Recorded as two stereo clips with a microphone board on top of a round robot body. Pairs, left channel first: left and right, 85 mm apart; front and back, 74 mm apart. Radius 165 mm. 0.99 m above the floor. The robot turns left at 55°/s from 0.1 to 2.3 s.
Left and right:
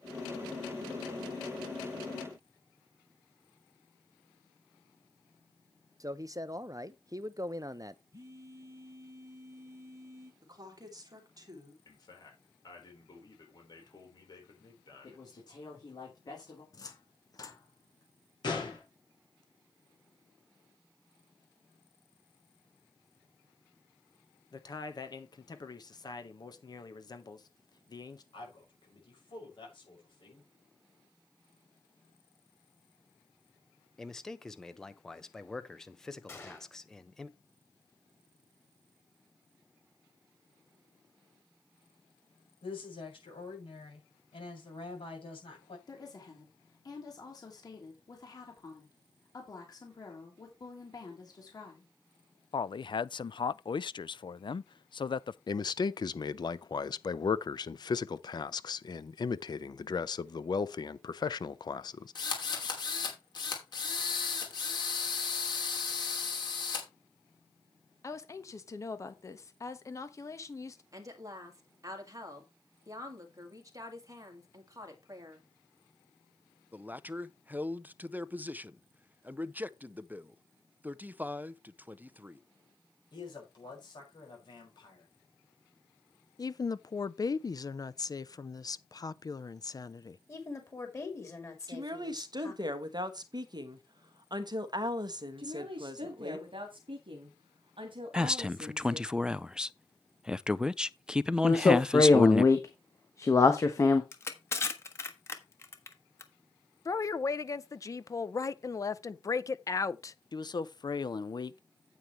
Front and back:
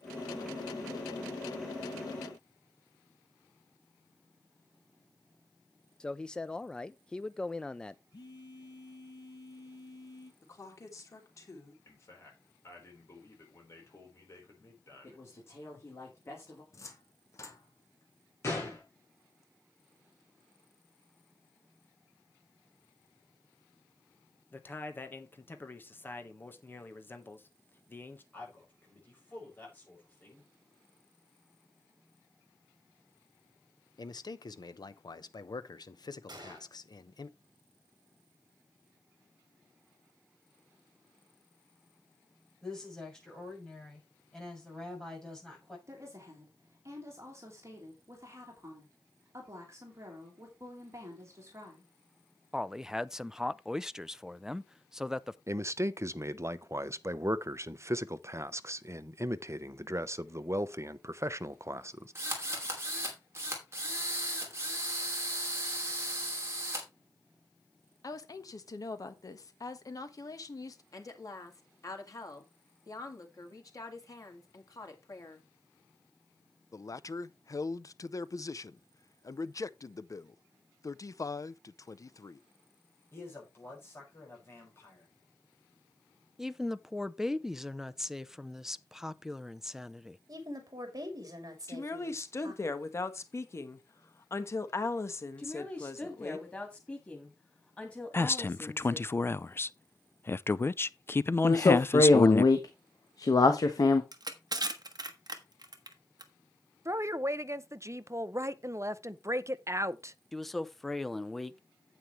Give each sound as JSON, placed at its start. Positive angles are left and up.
{"t": 6.0, "sound": "a man speaking", "azimuth_deg": -75, "distance_m": 0.6}
{"t": 8.1, "sound": "a phone buzzing", "azimuth_deg": -35, "distance_m": 1.4}
{"t": 10.4, "sound": "a woman speaking", "azimuth_deg": -45, "distance_m": 3.0}
{"t": 11.8, "sound": "a man speaking", "azimuth_deg": 50, "distance_m": 4.5}
{"t": 15.0, "sound": "a man speaking", "azimuth_deg": 55, "distance_m": 4.0}
{"t": 16.7, "sound": "a cupboard door", "azimuth_deg": 45, "distance_m": 2.0}
{"t": 18.4, "sound": "a gunshot", "azimuth_deg": 55, "distance_m": 4.0}
{"t": 24.5, "sound": "a man speaking", "azimuth_deg": 60, "distance_m": 1.5}
{"t": 28.3, "sound": "a man speaking", "azimuth_deg": 65, "distance_m": 6.5}
{"t": 34.0, "sound": "a man speaking", "azimuth_deg": 5, "distance_m": 1.0}
{"t": 36.3, "sound": "a gunshot", "azimuth_deg": 150, "distance_m": 2.5}
{"t": 42.6, "sound": "a woman speaking", "azimuth_deg": 80, "distance_m": 7.0}
{"t": 45.9, "sound": "a woman speaking", "azimuth_deg": 130, "distance_m": 3.5}
{"t": 52.5, "sound": "a man speaking", "azimuth_deg": 100, "distance_m": 0.6}
{"t": 55.5, "sound": "a man speaking", "azimuth_deg": 130, "distance_m": 0.6}
{"t": 62.1, "sound": "a drill", "azimuth_deg": 125, "distance_m": 3.0}
{"t": 68.0, "sound": "a woman speaking", "azimuth_deg": 35, "distance_m": 1.4}
{"t": 70.9, "sound": "a woman speaking", "azimuth_deg": -40, "distance_m": 2.5}
{"t": 76.7, "sound": "a man speaking", "azimuth_deg": -25, "distance_m": 0.7}
{"t": 83.1, "sound": "a man speaking", "azimuth_deg": 55, "distance_m": 6.0}
{"t": 86.4, "sound": "a woman speaking", "azimuth_deg": 100, "distance_m": 0.8}
{"t": 90.3, "sound": "a woman speaking", "azimuth_deg": 145, "distance_m": 3.5}
{"t": 91.7, "sound": "a woman speaking", "azimuth_deg": -50, "distance_m": 1.2}
{"t": 95.4, "sound": "a woman speaking", "azimuth_deg": -75, "distance_m": 1.9}
{"t": 98.1, "sound": "a man speaking", "azimuth_deg": -15, "distance_m": 0.6}
{"t": 101.4, "sound": "a man speaking", "azimuth_deg": 35, "distance_m": 1.2}
{"t": 104.1, "sound": "crushing", "azimuth_deg": 150, "distance_m": 1.2}
{"t": 106.8, "sound": "a woman speaking", "azimuth_deg": 135, "distance_m": 0.7}
{"t": 110.3, "sound": "a man speaking", "azimuth_deg": 85, "distance_m": 0.9}